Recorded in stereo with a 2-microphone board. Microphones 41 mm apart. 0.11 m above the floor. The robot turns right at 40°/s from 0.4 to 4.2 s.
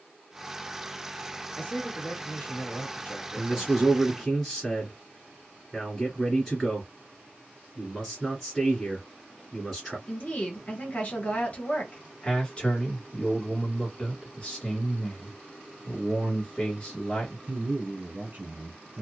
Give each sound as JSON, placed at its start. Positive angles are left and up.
{"t": 1.6, "sound": "a man speaking", "azimuth_deg": 25, "distance_m": 1.5}
{"t": 3.4, "sound": "a man speaking", "side_deg": -15, "distance_m": 1.7}
{"t": 10.1, "sound": "a woman speaking", "side_deg": 35, "distance_m": 1.3}
{"t": 12.2, "sound": "a man speaking", "side_deg": 25, "distance_m": 1.4}
{"t": 17.5, "sound": "a man speaking", "side_deg": -40, "distance_m": 1.6}